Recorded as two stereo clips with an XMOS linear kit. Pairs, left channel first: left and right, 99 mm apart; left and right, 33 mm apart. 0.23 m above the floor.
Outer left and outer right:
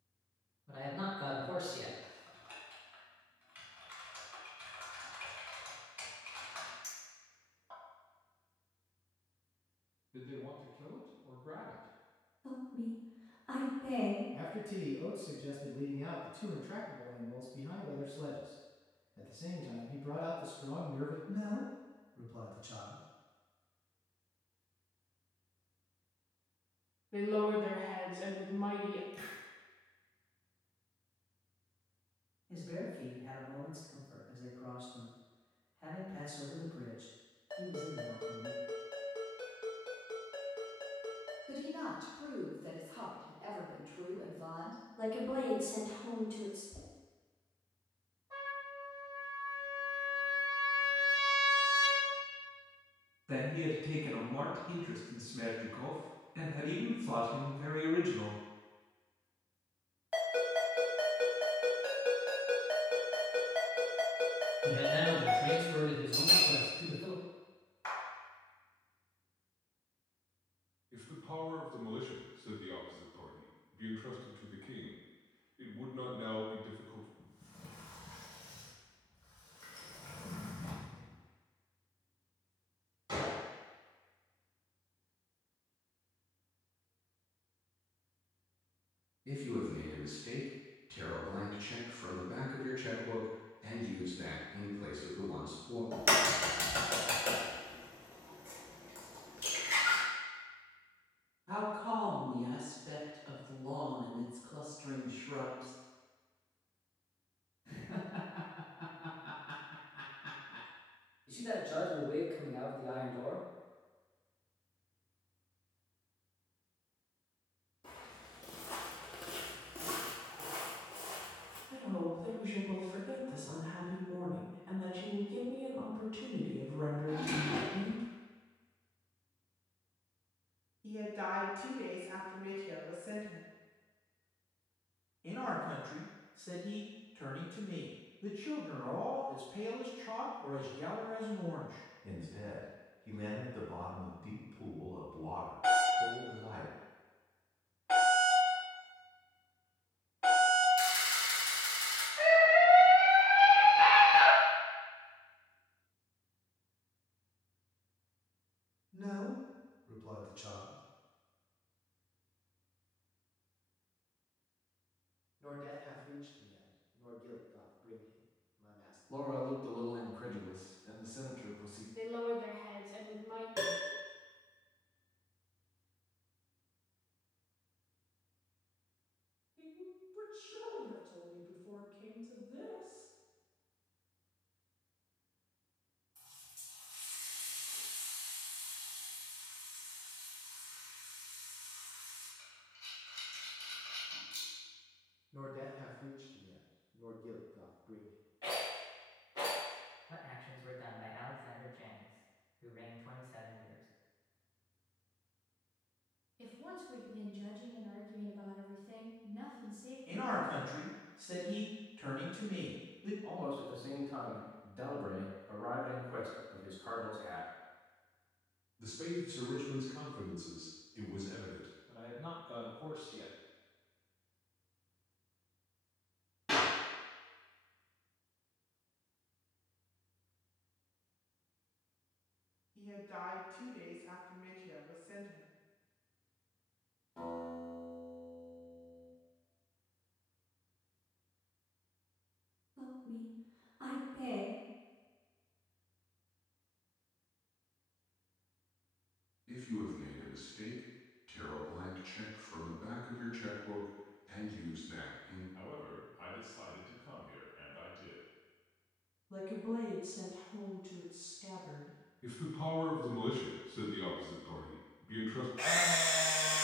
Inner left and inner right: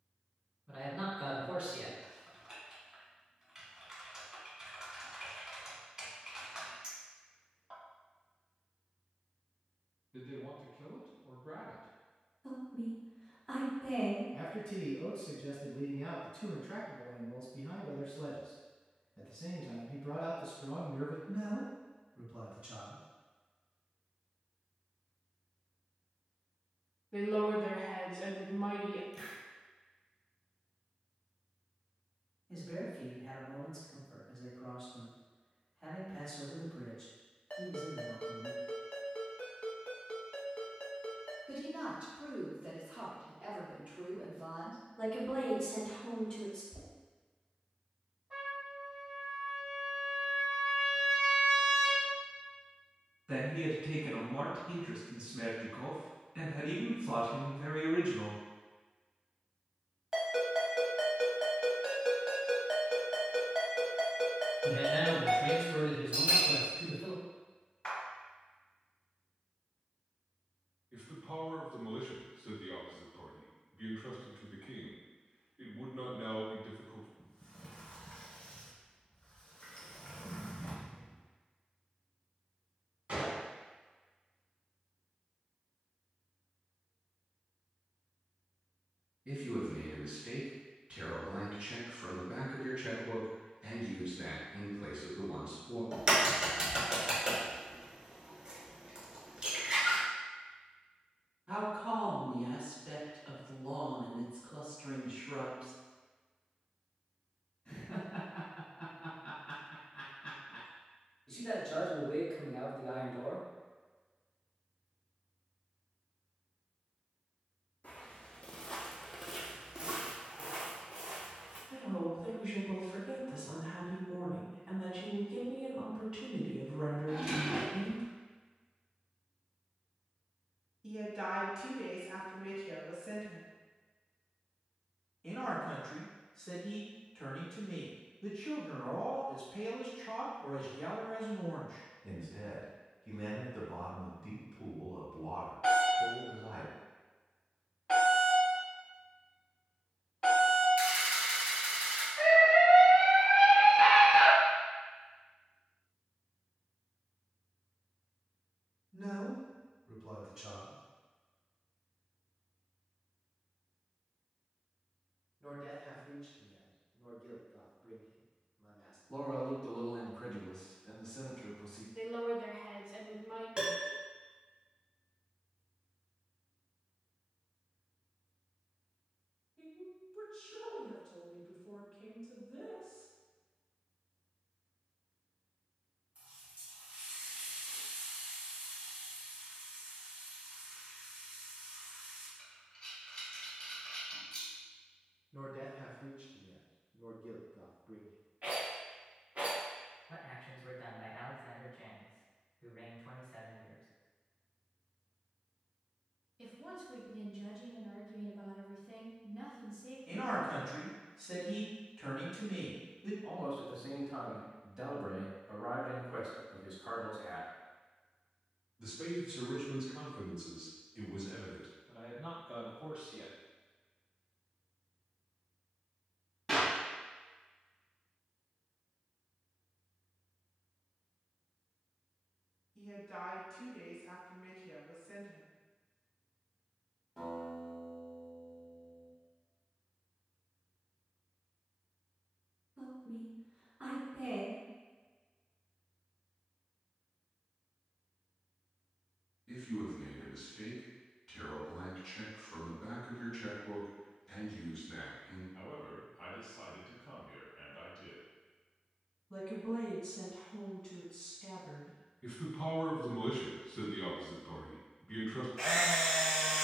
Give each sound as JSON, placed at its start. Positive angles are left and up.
{"t": 0.7, "sound": "a man speaking", "side_deg": -50, "distance_m": 1.9}
{"t": 2.0, "sound": "typing on a keyboard", "side_deg": -20, "distance_m": 0.8}
{"t": 6.8, "sound": "a clink", "side_deg": -40, "distance_m": 1.1}
{"t": 10.1, "sound": "a man speaking", "side_deg": -35, "distance_m": 1.9}
{"t": 12.4, "sound": "a woman speaking", "side_deg": 10, "distance_m": 1.1}
{"t": 14.3, "sound": "a man speaking", "side_deg": 30, "distance_m": 1.5}
{"t": 21.3, "sound": "a man speaking", "side_deg": -50, "distance_m": 1.6}
{"t": 27.1, "sound": "a woman speaking", "side_deg": 20, "distance_m": 1.0}
{"t": 29.1, "sound": "a hiss", "side_deg": 10, "distance_m": 0.8}
{"t": 32.5, "sound": "a man speaking", "side_deg": 15, "distance_m": 1.4}
{"t": 37.5, "sound": "a ringtone", "side_deg": 50, "distance_m": 0.5}
{"t": 41.5, "sound": "a woman speaking", "side_deg": -60, "distance_m": 1.9}
{"t": 45.0, "sound": "a woman speaking", "side_deg": 35, "distance_m": 1.3}
{"t": 46.7, "sound": "knocking", "side_deg": 20, "distance_m": 0.7}
{"t": 48.3, "sound": "a trumpet", "side_deg": -40, "distance_m": 1.7}
{"t": 53.3, "sound": "a man speaking", "side_deg": -40, "distance_m": 1.9}
{"t": 60.1, "sound": "a ringtone", "side_deg": -20, "distance_m": 0.7}
{"t": 64.6, "sound": "a man speaking", "side_deg": 25, "distance_m": 1.2}
{"t": 66.1, "sound": "a bell", "side_deg": -55, "distance_m": 1.7}
{"t": 67.8, "sound": "a clap", "side_deg": 40, "distance_m": 1.6}
{"t": 70.9, "sound": "a man speaking", "side_deg": -50, "distance_m": 1.9}
{"t": 77.2, "sound": "a sliding door", "side_deg": 40, "distance_m": 1.3}
{"t": 83.1, "sound": "a gunshot", "side_deg": -55, "distance_m": 1.2}
{"t": 89.2, "sound": "a man speaking", "side_deg": -40, "distance_m": 1.9}
{"t": 95.9, "sound": "a crack", "side_deg": -30, "distance_m": 0.9}
{"t": 101.5, "sound": "a woman speaking", "side_deg": -50, "distance_m": 1.9}
{"t": 107.7, "sound": "laughter", "side_deg": 40, "distance_m": 1.3}
{"t": 111.3, "sound": "a man speaking", "side_deg": 15, "distance_m": 1.3}
{"t": 117.8, "sound": "footsteps", "side_deg": 60, "distance_m": 0.8}
{"t": 121.7, "sound": "a woman speaking", "side_deg": -30, "distance_m": 1.5}
{"t": 127.1, "sound": "a drawer", "side_deg": -35, "distance_m": 0.9}
{"t": 130.8, "sound": "a woman speaking", "side_deg": -25, "distance_m": 1.0}
{"t": 135.2, "sound": "a man speaking", "side_deg": 20, "distance_m": 1.0}
{"t": 142.0, "sound": "a man speaking", "side_deg": -25, "distance_m": 1.3}
{"t": 145.6, "sound": "a doorbell", "side_deg": 25, "distance_m": 1.4}
{"t": 150.8, "sound": "a camera shutter", "side_deg": -65, "distance_m": 1.6}
{"t": 152.2, "sound": "a scream", "side_deg": 10, "distance_m": 1.3}
{"t": 158.9, "sound": "a man speaking", "side_deg": -20, "distance_m": 1.5}
{"t": 165.4, "sound": "a man speaking", "side_deg": 10, "distance_m": 1.1}
{"t": 169.1, "sound": "a man speaking", "side_deg": 25, "distance_m": 1.0}
{"t": 171.9, "sound": "a woman speaking", "side_deg": -45, "distance_m": 1.6}
{"t": 173.6, "sound": "a piano", "side_deg": -35, "distance_m": 0.7}
{"t": 179.6, "sound": "a woman speaking", "side_deg": 15, "distance_m": 1.1}
{"t": 186.2, "sound": "a running tap", "side_deg": -55, "distance_m": 1.7}
{"t": 192.4, "sound": "breathing", "side_deg": 35, "distance_m": 1.2}
{"t": 195.3, "sound": "a man speaking", "side_deg": -45, "distance_m": 1.6}
{"t": 198.4, "sound": "a rattle", "side_deg": -55, "distance_m": 1.9}
{"t": 200.1, "sound": "a man speaking", "side_deg": 35, "distance_m": 1.4}
{"t": 206.4, "sound": "a woman speaking", "side_deg": -20, "distance_m": 1.0}
{"t": 210.1, "sound": "a man speaking", "side_deg": -15, "distance_m": 1.2}
{"t": 213.2, "sound": "a man speaking", "side_deg": -20, "distance_m": 1.0}
{"t": 218.8, "sound": "a man speaking", "side_deg": -30, "distance_m": 1.2}
{"t": 221.9, "sound": "a man speaking", "side_deg": -50, "distance_m": 1.8}
{"t": 226.5, "sound": "a clap", "side_deg": 0, "distance_m": 1.0}
{"t": 232.8, "sound": "a woman speaking", "side_deg": 15, "distance_m": 1.4}
{"t": 237.2, "sound": "a guitar", "side_deg": 10, "distance_m": 1.2}
{"t": 242.8, "sound": "a woman speaking", "side_deg": -50, "distance_m": 1.8}
{"t": 249.5, "sound": "a man speaking", "side_deg": 5, "distance_m": 1.3}
{"t": 255.5, "sound": "a man speaking", "side_deg": 30, "distance_m": 1.4}
{"t": 259.3, "sound": "a woman speaking", "side_deg": 30, "distance_m": 1.4}
{"t": 262.2, "sound": "a man speaking", "side_deg": 35, "distance_m": 1.6}
{"t": 265.6, "sound": "a camera shutter", "side_deg": 10, "distance_m": 1.7}